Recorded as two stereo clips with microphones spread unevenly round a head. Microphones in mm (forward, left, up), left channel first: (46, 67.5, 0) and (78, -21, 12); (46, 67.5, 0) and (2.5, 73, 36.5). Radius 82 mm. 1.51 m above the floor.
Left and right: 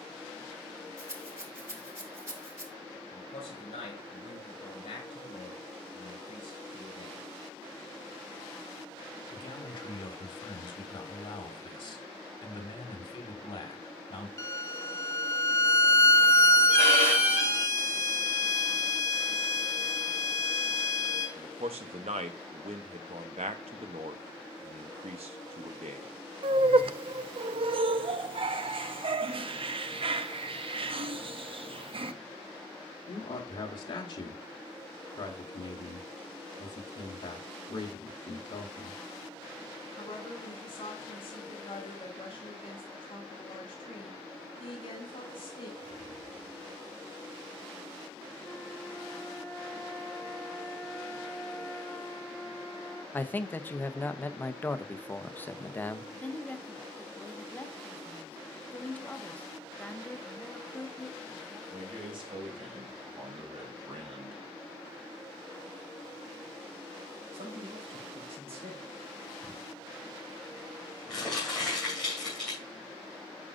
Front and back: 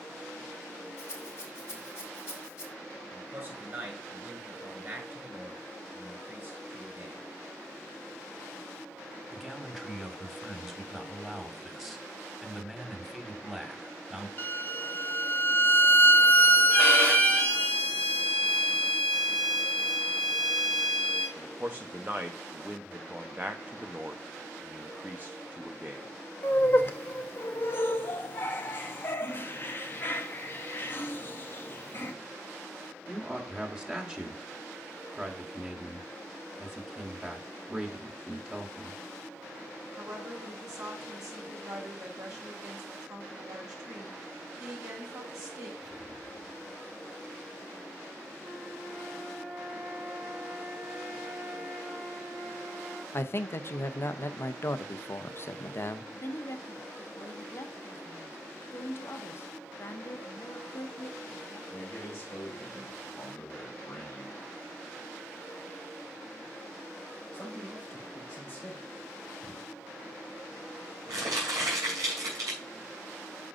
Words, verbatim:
In the course of the night, the wind had gone back to the north and increased to a gale. The gallantry of her friends would not allow of this, and the man in faded black mounted. In the course of the night, the wind had gone back to the north and increased to a gale. You ought to have a statue, cried the Canadian, as he came back radiant from the telephone. However, when he saw Casey regarded by brushing against the trunk of a large tree, he again felt the snake. I think that you have not met my daughter before, said Madame. Then he recollected what he had left behind, going to others, branded and more appropriate. Maybe it's again on the red green. Somebody else took this instead.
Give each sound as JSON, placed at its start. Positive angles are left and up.
{"t": 1.0, "sound": "a rattle", "azimuth_deg": -15, "distance_m": 3.0}
{"t": 3.1, "sound": "a man speaking", "azimuth_deg": 130, "distance_m": 5.0}
{"t": 9.3, "sound": "a man speaking", "azimuth_deg": 90, "distance_m": 1.6}
{"t": 14.4, "sound": "a violin", "azimuth_deg": 50, "distance_m": 1.5}
{"t": 16.7, "sound": "a violin", "azimuth_deg": -110, "distance_m": 2.0}
{"t": 21.4, "sound": "a man speaking", "azimuth_deg": -115, "distance_m": 0.6}
{"t": 26.4, "sound": "laughter", "azimuth_deg": -50, "distance_m": 0.7}
{"t": 33.1, "sound": "a man speaking", "azimuth_deg": 100, "distance_m": 1.4}
{"t": 40.0, "sound": "a woman speaking", "azimuth_deg": 165, "distance_m": 4.0}
{"t": 45.8, "sound": "an explosion", "azimuth_deg": -165, "distance_m": 4.0}
{"t": 48.4, "sound": "a flute", "azimuth_deg": -160, "distance_m": 1.0}
{"t": 53.1, "sound": "a man speaking", "azimuth_deg": 40, "distance_m": 0.8}
{"t": 56.1, "sound": "a woman speaking", "azimuth_deg": 35, "distance_m": 1.1}
{"t": 61.7, "sound": "a man speaking", "azimuth_deg": -50, "distance_m": 3.5}
{"t": 67.3, "sound": "a man speaking", "azimuth_deg": -75, "distance_m": 3.5}
{"t": 69.4, "sound": "crumpling", "azimuth_deg": -165, "distance_m": 3.0}